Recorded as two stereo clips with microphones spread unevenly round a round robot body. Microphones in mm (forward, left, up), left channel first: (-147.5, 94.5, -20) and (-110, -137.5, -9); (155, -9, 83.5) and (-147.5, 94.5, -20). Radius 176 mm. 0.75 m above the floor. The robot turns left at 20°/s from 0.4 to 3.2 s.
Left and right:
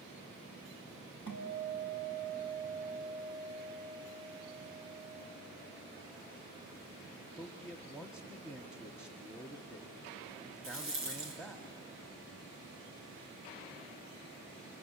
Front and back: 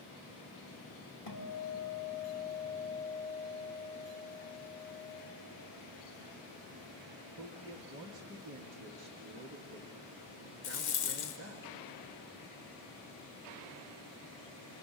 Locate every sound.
1.3 s a guitar: 30° right, 3.5 m; by 5.2 s 70° right, 3.5 m
7.4 s a man speaking: 165° right, 1.7 m
10.6 s a rattle: 25° right, 2.5 m